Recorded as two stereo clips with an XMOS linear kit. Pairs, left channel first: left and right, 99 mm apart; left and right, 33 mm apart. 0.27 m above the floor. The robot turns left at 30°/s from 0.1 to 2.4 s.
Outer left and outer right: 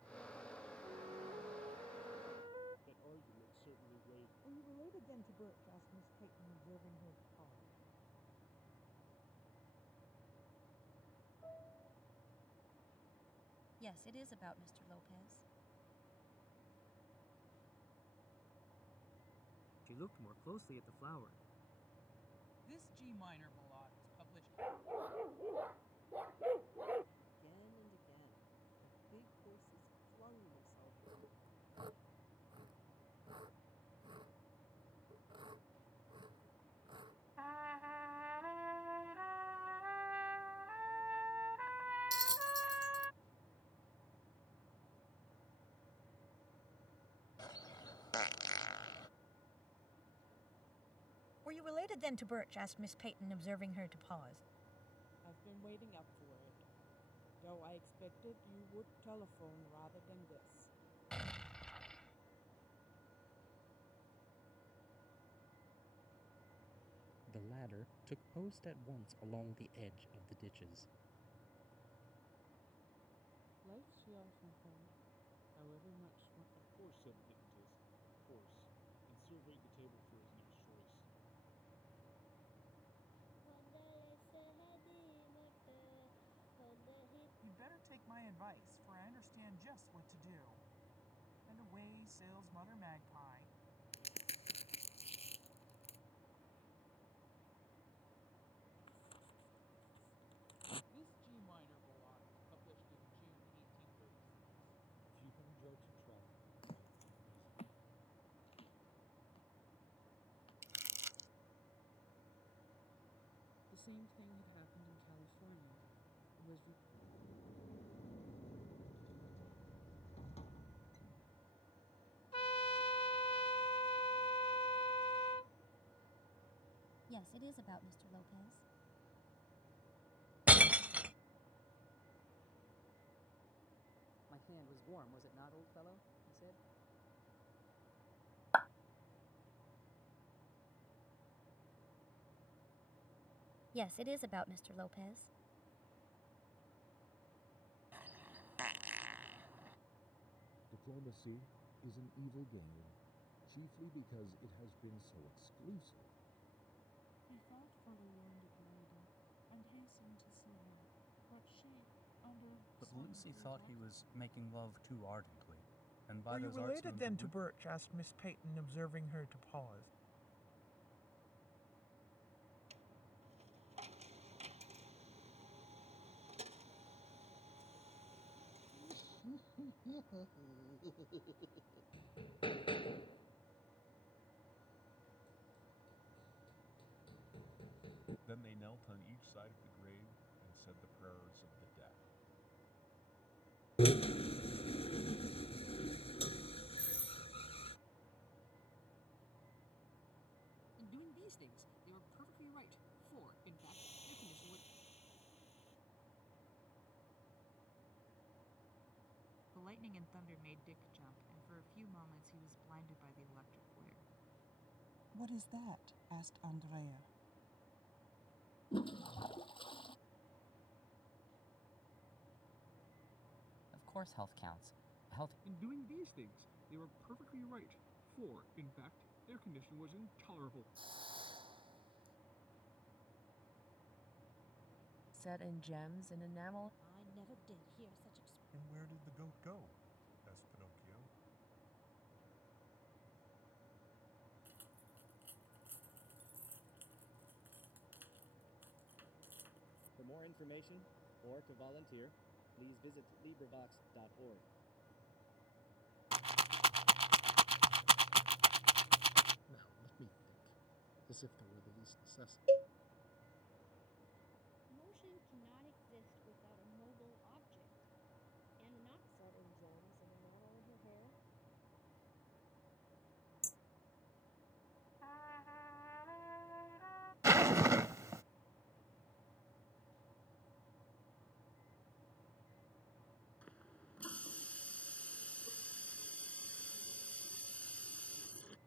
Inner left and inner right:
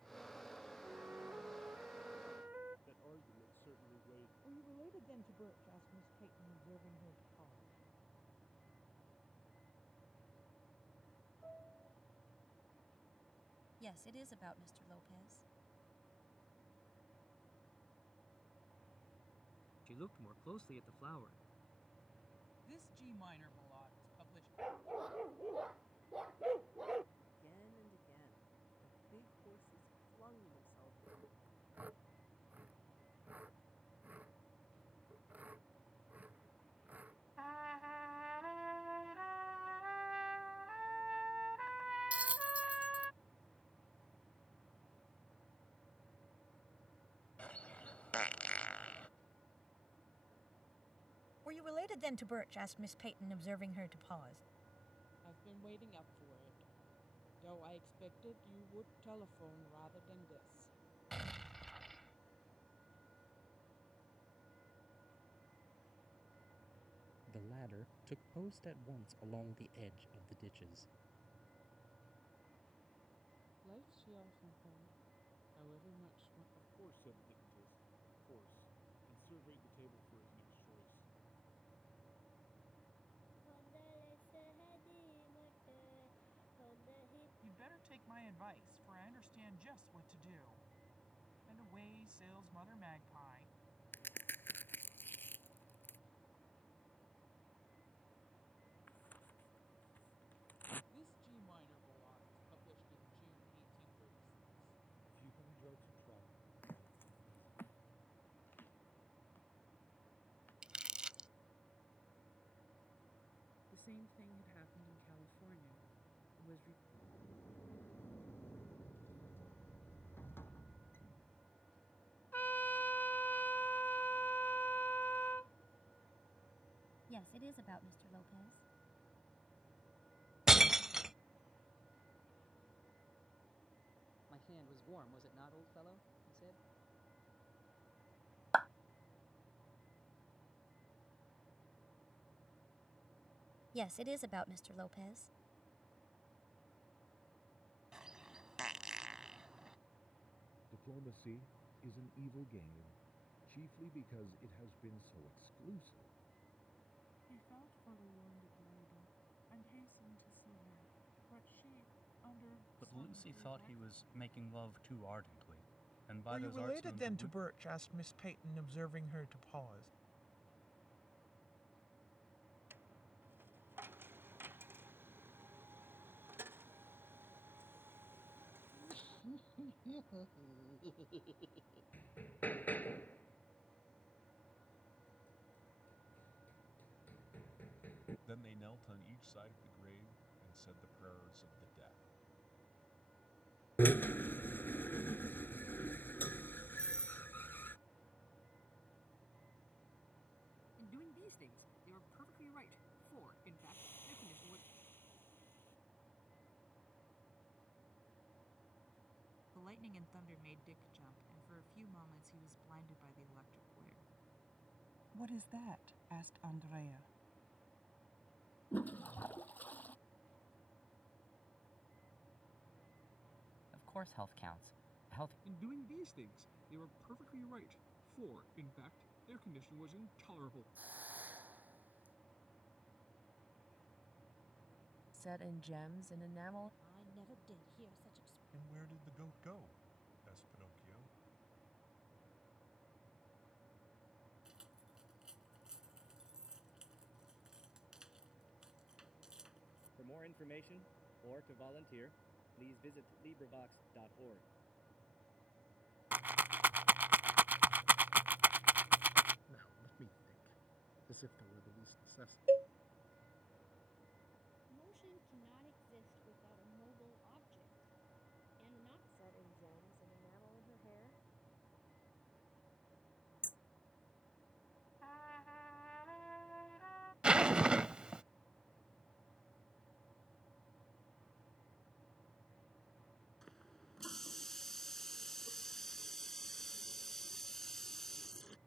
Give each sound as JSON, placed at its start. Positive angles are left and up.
{"t": 0.8, "sound": "a flute", "azimuth_deg": -85}
{"t": 2.9, "sound": "a man speaking", "side_deg": 65}
{"t": 4.4, "sound": "a woman speaking", "side_deg": 25}
{"t": 11.4, "sound": "a piano", "side_deg": 20}
{"t": 13.8, "sound": "a woman speaking", "side_deg": 10}
{"t": 19.9, "sound": "a man speaking", "side_deg": 25}
{"t": 22.7, "sound": "a woman speaking", "side_deg": 5}
{"t": 24.6, "sound": "a dog barking", "side_deg": -15}
{"t": 27.1, "sound": "a woman speaking", "side_deg": 65}
{"t": 31.0, "sound": "sawing", "side_deg": -45}
{"t": 37.4, "sound": "a trumpet", "side_deg": -15}
{"t": 42.1, "sound": "a bell", "side_deg": -40}
{"t": 47.4, "sound": "a bird", "side_deg": 40}
{"t": 51.5, "sound": "a woman speaking", "side_deg": -5}
{"t": 55.2, "sound": "a woman speaking", "side_deg": 20}
{"t": 61.1, "sound": "an explosion", "side_deg": 5}
{"t": 67.3, "sound": "a man speaking", "side_deg": 5}
{"t": 73.6, "sound": "a woman speaking", "side_deg": -20}
{"t": 76.5, "sound": "a man speaking", "side_deg": 70}
{"t": 83.5, "sound": "singing", "side_deg": 50}
{"t": 87.4, "sound": "a woman speaking", "side_deg": -30}
{"t": 93.9, "sound": "a crack", "side_deg": 75}
{"t": 98.9, "sound": "tearing paper", "side_deg": 55}
{"t": 100.9, "sound": "a woman speaking", "side_deg": 10}
{"t": 105.0, "sound": "a man speaking", "side_deg": 60}
{"t": 106.6, "sound": "footsteps", "side_deg": 55}
{"t": 110.6, "sound": "crumpling", "side_deg": -25}
{"t": 113.7, "sound": "a woman speaking", "side_deg": 55}
{"t": 116.9, "sound": "a sliding door", "side_deg": 85}
{"t": 122.3, "sound": "a trumpet", "side_deg": 65}
{"t": 127.1, "sound": "a woman speaking", "side_deg": 45}
{"t": 130.5, "sound": "breaking glass", "side_deg": -15}
{"t": 134.3, "sound": "a man speaking", "side_deg": 25}
{"t": 138.5, "sound": "a clap", "side_deg": 15}
{"t": 143.7, "sound": "a woman speaking", "side_deg": -15}
{"t": 147.9, "sound": "a bird", "side_deg": -20}
{"t": 150.7, "sound": "a man speaking", "side_deg": 45}
{"t": 157.3, "sound": "a woman speaking", "side_deg": 60}
{"t": 162.8, "sound": "a man speaking", "side_deg": 35}
{"t": 166.3, "sound": "a woman speaking", "side_deg": 20}
{"t": 172.7, "sound": "a dropped coin", "side_deg": -85}
{"t": 178.7, "sound": "laughter", "side_deg": 30}
{"t": 181.9, "sound": "hammering", "side_deg": 55}
{"t": 188.3, "sound": "a man speaking", "side_deg": 20}
{"t": 193.8, "sound": "a drill", "side_deg": 65}
{"t": 196.8, "sound": "a doorbell", "side_deg": 20}
{"t": 200.8, "sound": "a man speaking", "side_deg": 60}
{"t": 203.6, "sound": "a splash", "side_deg": 80}
{"t": 209.6, "sound": "a woman speaking", "side_deg": -10}
{"t": 215.1, "sound": "a woman speaking", "side_deg": -50}
{"t": 218.7, "sound": "a toilet flushing", "side_deg": 55}
{"t": 223.7, "sound": "a man speaking", "side_deg": 45}
{"t": 225.4, "sound": "a man speaking", "side_deg": -15}
{"t": 230.8, "sound": "a hiss", "side_deg": -55}
{"t": 235.1, "sound": "a woman speaking", "side_deg": 5}
{"t": 236.8, "sound": "a woman speaking", "side_deg": 0}
{"t": 238.5, "sound": "a man speaking", "side_deg": -25}
{"t": 244.4, "sound": "keys jangling", "side_deg": -20}
{"t": 250.0, "sound": "a man speaking", "side_deg": 50}
{"t": 256.1, "sound": "a rattle", "side_deg": -70}
{"t": 259.5, "sound": "a man speaking", "side_deg": 50}
{"t": 262.5, "sound": "a cowbell", "side_deg": -75}
{"t": 264.7, "sound": "a woman speaking", "side_deg": -10}
{"t": 269.1, "sound": "a woman speaking", "side_deg": 80}
{"t": 273.4, "sound": "hammering", "side_deg": 65}
{"t": 275.0, "sound": "a trumpet", "side_deg": 25}
{"t": 277.2, "sound": "a zipper", "side_deg": -30}
{"t": 283.4, "sound": "a running tap", "side_deg": 15}